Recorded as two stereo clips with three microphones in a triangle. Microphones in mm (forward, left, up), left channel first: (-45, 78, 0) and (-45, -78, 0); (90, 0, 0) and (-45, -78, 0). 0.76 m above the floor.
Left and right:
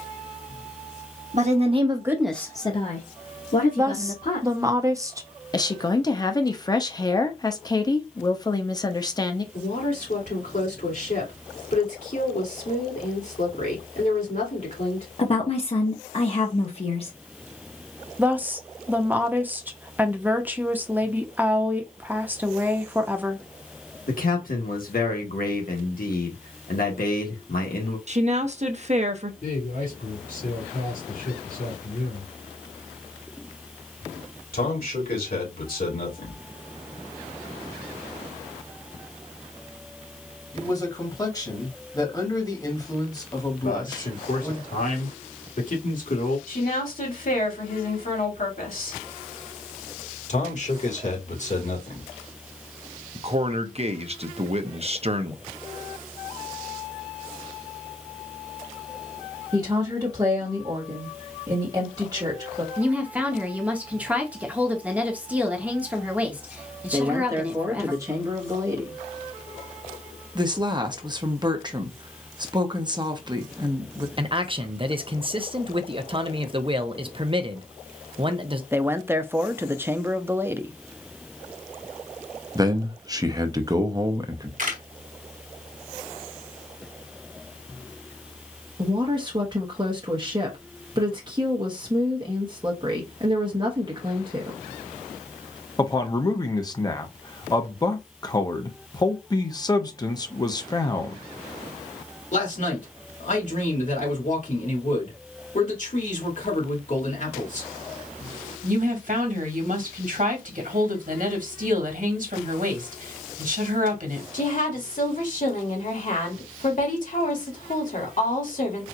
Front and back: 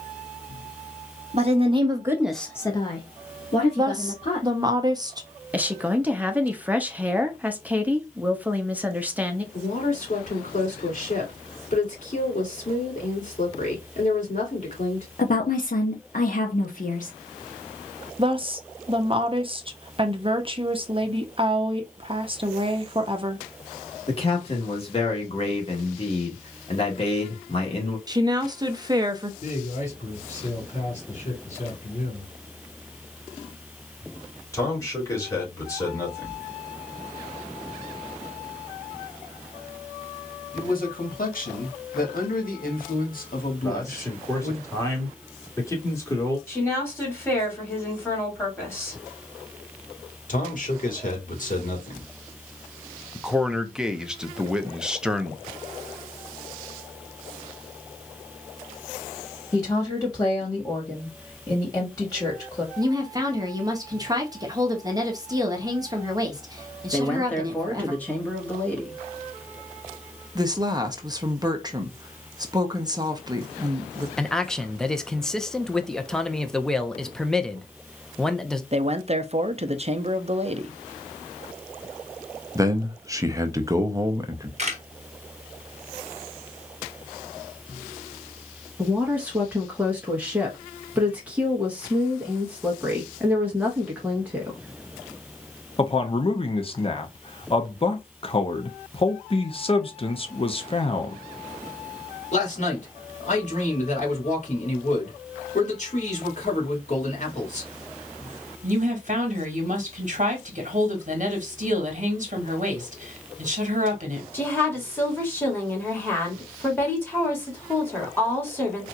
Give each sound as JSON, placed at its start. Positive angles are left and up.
{"t": 1.3, "sound": "a woman speaking", "azimuth_deg": -115, "distance_m": 1.1}
{"t": 3.8, "sound": "a woman speaking", "azimuth_deg": -130, "distance_m": 0.7}
{"t": 5.5, "sound": "a woman speaking", "azimuth_deg": 135, "distance_m": 0.6}
{"t": 9.5, "sound": "a woman speaking", "azimuth_deg": 65, "distance_m": 2.5}
{"t": 15.2, "sound": "a woman speaking", "azimuth_deg": 45, "distance_m": 0.9}
{"t": 18.2, "sound": "a woman speaking", "azimuth_deg": -160, "distance_m": 0.7}
{"t": 24.1, "sound": "a man speaking", "azimuth_deg": 75, "distance_m": 1.3}
{"t": 28.1, "sound": "a woman speaking", "azimuth_deg": -95, "distance_m": 0.7}
{"t": 29.4, "sound": "a man speaking", "azimuth_deg": 65, "distance_m": 3.0}
{"t": 34.5, "sound": "a man speaking", "azimuth_deg": 95, "distance_m": 2.5}
{"t": 40.5, "sound": "a man speaking", "azimuth_deg": 25, "distance_m": 1.4}
{"t": 43.6, "sound": "a man speaking", "azimuth_deg": 95, "distance_m": 1.7}
{"t": 46.5, "sound": "a woman speaking", "azimuth_deg": 100, "distance_m": 2.5}
{"t": 50.3, "sound": "a man speaking", "azimuth_deg": 55, "distance_m": 1.6}
{"t": 53.1, "sound": "a man speaking", "azimuth_deg": -65, "distance_m": 0.6}
{"t": 59.5, "sound": "a woman speaking", "azimuth_deg": -30, "distance_m": 1.4}
{"t": 62.8, "sound": "a woman speaking", "azimuth_deg": -155, "distance_m": 0.9}
{"t": 66.9, "sound": "a man speaking", "azimuth_deg": -40, "distance_m": 1.2}
{"t": 70.3, "sound": "a woman speaking", "azimuth_deg": -115, "distance_m": 0.7}
{"t": 74.2, "sound": "a man speaking", "azimuth_deg": -55, "distance_m": 0.6}
{"t": 78.7, "sound": "a man speaking", "azimuth_deg": -160, "distance_m": 0.5}
{"t": 82.5, "sound": "a man speaking", "azimuth_deg": -115, "distance_m": 0.6}
{"t": 84.6, "sound": "a camera shutter", "azimuth_deg": -115, "distance_m": 1.3}
{"t": 88.8, "sound": "a woman speaking", "azimuth_deg": -80, "distance_m": 0.9}
{"t": 95.8, "sound": "a man speaking", "azimuth_deg": 45, "distance_m": 0.7}
{"t": 102.3, "sound": "a man speaking", "azimuth_deg": 65, "distance_m": 1.9}
{"t": 108.6, "sound": "a woman speaking", "azimuth_deg": -115, "distance_m": 1.4}
{"t": 114.3, "sound": "a woman speaking", "azimuth_deg": 105, "distance_m": 1.8}